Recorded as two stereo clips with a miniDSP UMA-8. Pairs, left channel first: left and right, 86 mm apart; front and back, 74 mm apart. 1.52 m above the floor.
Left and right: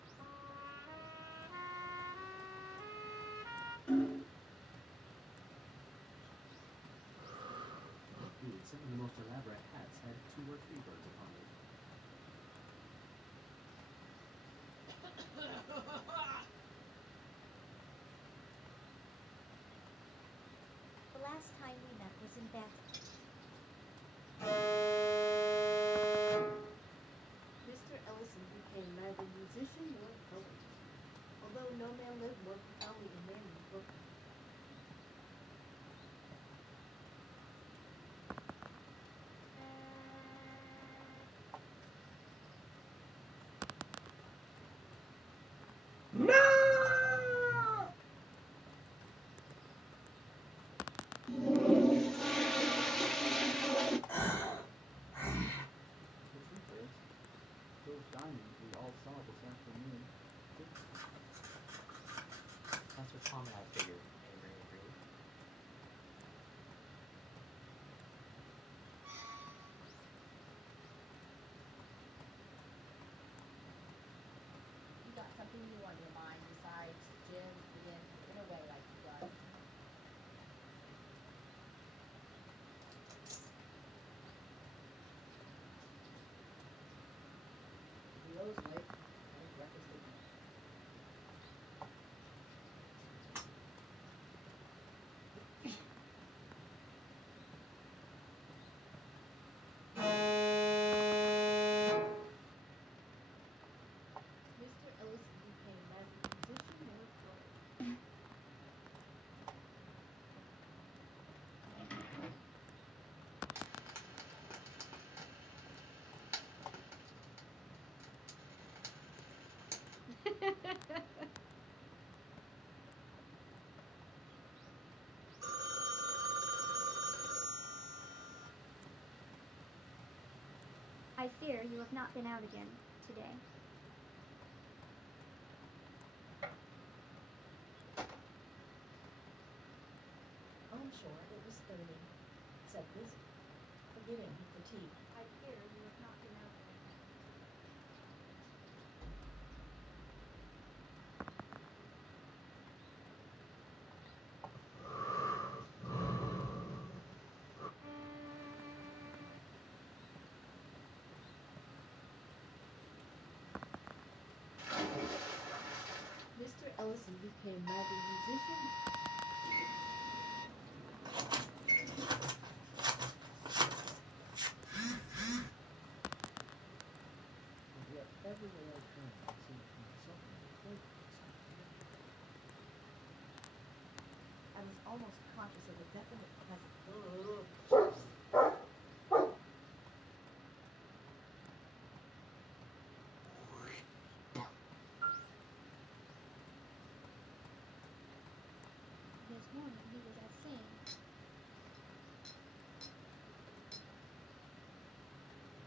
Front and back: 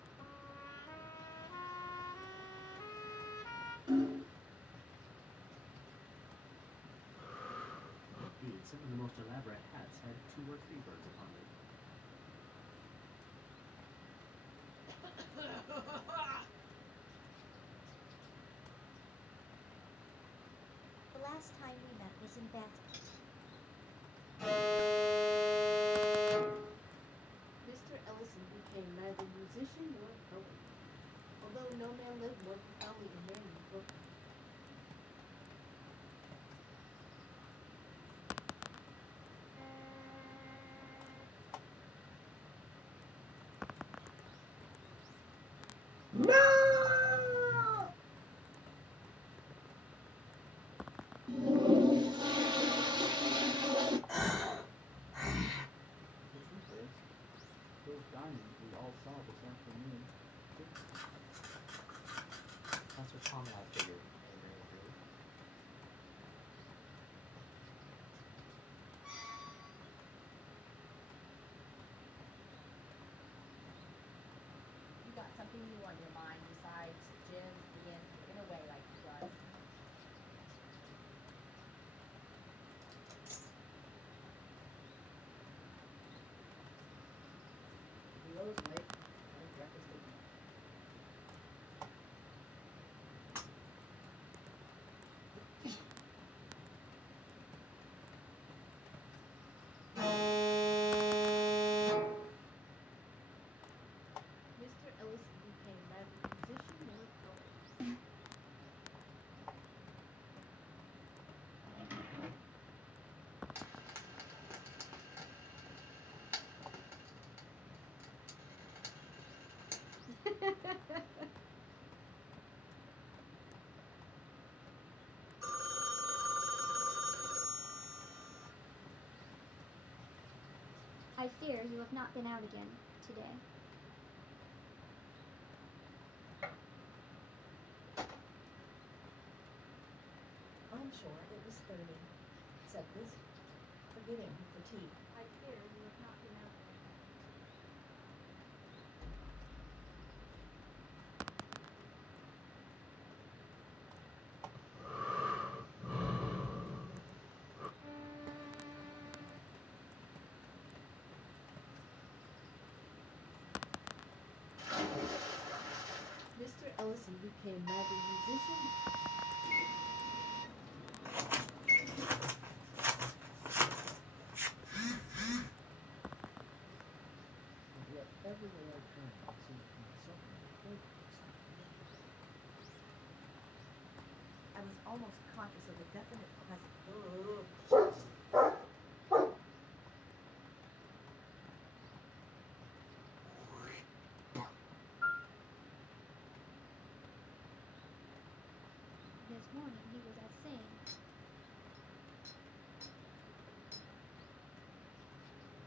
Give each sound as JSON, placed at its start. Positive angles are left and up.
{"t": 0.2, "sound": "a trumpet", "azimuth_deg": -40, "distance_m": 0.9}
{"t": 3.9, "sound": "hammering", "azimuth_deg": 165, "distance_m": 1.0}
{"t": 6.9, "sound": "breathing", "azimuth_deg": -75, "distance_m": 0.5}
{"t": 8.4, "sound": "a man speaking", "azimuth_deg": -120, "distance_m": 1.9}
{"t": 14.9, "sound": "a cough", "azimuth_deg": -130, "distance_m": 1.5}
{"t": 21.1, "sound": "a woman speaking", "azimuth_deg": 30, "distance_m": 0.6}
{"t": 22.9, "sound": "a dropped coin", "azimuth_deg": -125, "distance_m": 2.0}
{"t": 24.4, "sound": "an alarm", "azimuth_deg": 95, "distance_m": 0.8}
{"t": 27.6, "sound": "a woman speaking", "azimuth_deg": 150, "distance_m": 1.0}
{"t": 32.8, "sound": "cutlery clinking", "azimuth_deg": -110, "distance_m": 1.3}
{"t": 39.5, "sound": "a violin", "azimuth_deg": 145, "distance_m": 1.7}
{"t": 46.1, "sound": "a scream", "azimuth_deg": -170, "distance_m": 0.7}
{"t": 51.3, "sound": "a toilet flushing", "azimuth_deg": 175, "distance_m": 0.5}
{"t": 54.1, "sound": "a gasp", "azimuth_deg": 95, "distance_m": 1.3}
{"t": 56.3, "sound": "a man speaking", "azimuth_deg": -145, "distance_m": 1.3}
{"t": 60.8, "sound": "scissors", "azimuth_deg": -90, "distance_m": 1.5}
{"t": 63.0, "sound": "a man speaking", "azimuth_deg": 15, "distance_m": 0.8}
{"t": 69.0, "sound": "a squeak", "azimuth_deg": -110, "distance_m": 1.0}
{"t": 75.0, "sound": "a woman speaking", "azimuth_deg": -65, "distance_m": 1.5}
{"t": 79.2, "sound": "dripping", "azimuth_deg": -140, "distance_m": 0.9}
{"t": 83.3, "sound": "a dropped coin", "azimuth_deg": -125, "distance_m": 2.0}
{"t": 88.2, "sound": "a man speaking", "azimuth_deg": -95, "distance_m": 1.9}
{"t": 93.3, "sound": "breaking glass", "azimuth_deg": -135, "distance_m": 1.9}
{"t": 95.3, "sound": "a sneeze", "azimuth_deg": -160, "distance_m": 0.9}
{"t": 100.0, "sound": "an alarm", "azimuth_deg": -150, "distance_m": 1.8}
{"t": 104.6, "sound": "a woman speaking", "azimuth_deg": -75, "distance_m": 1.3}
{"t": 107.8, "sound": "a snare drum", "azimuth_deg": 135, "distance_m": 0.7}
{"t": 111.7, "sound": "a drawer", "azimuth_deg": 150, "distance_m": 0.6}
{"t": 113.5, "sound": "frying", "azimuth_deg": -135, "distance_m": 1.5}
{"t": 120.1, "sound": "laughter", "azimuth_deg": -175, "distance_m": 0.6}
{"t": 125.4, "sound": "a phone ringing", "azimuth_deg": -135, "distance_m": 1.2}
{"t": 131.2, "sound": "a woman speaking", "azimuth_deg": -155, "distance_m": 0.6}
{"t": 136.4, "sound": "a gunshot", "azimuth_deg": -125, "distance_m": 1.6}
{"t": 138.0, "sound": "a gunshot", "azimuth_deg": -145, "distance_m": 2.5}
{"t": 140.7, "sound": "a woman speaking", "azimuth_deg": -130, "distance_m": 2.5}
{"t": 145.1, "sound": "a woman speaking", "azimuth_deg": -170, "distance_m": 1.5}
{"t": 149.0, "sound": "an explosion", "azimuth_deg": -145, "distance_m": 2.5}
{"t": 154.6, "sound": "breathing", "azimuth_deg": 115, "distance_m": 0.8}
{"t": 157.8, "sound": "a violin", "azimuth_deg": -145, "distance_m": 0.7}
{"t": 164.6, "sound": "a splash", "azimuth_deg": -150, "distance_m": 2.0}
{"t": 166.4, "sound": "a woman speaking", "azimuth_deg": 135, "distance_m": 0.8}
{"t": 167.7, "sound": "a drill", "azimuth_deg": -150, "distance_m": 2.5}
{"t": 169.4, "sound": "a microwave", "azimuth_deg": -75, "distance_m": 1.0}
{"t": 171.1, "sound": "scissors", "azimuth_deg": -120, "distance_m": 0.6}
{"t": 174.6, "sound": "a phone buzzing", "azimuth_deg": -135, "distance_m": 2.0}
{"t": 177.7, "sound": "a man speaking", "azimuth_deg": 180, "distance_m": 0.7}
{"t": 184.6, "sound": "a woman speaking", "azimuth_deg": -115, "distance_m": 0.9}
{"t": 186.9, "sound": "a dog barking", "azimuth_deg": 165, "distance_m": 1.5}
{"t": 193.2, "sound": "throat clearing", "azimuth_deg": 160, "distance_m": 0.6}
{"t": 195.0, "sound": "a piano", "azimuth_deg": -125, "distance_m": 2.5}
{"t": 199.2, "sound": "a woman speaking", "azimuth_deg": -105, "distance_m": 0.6}
{"t": 200.9, "sound": "a clink", "azimuth_deg": 165, "distance_m": 0.6}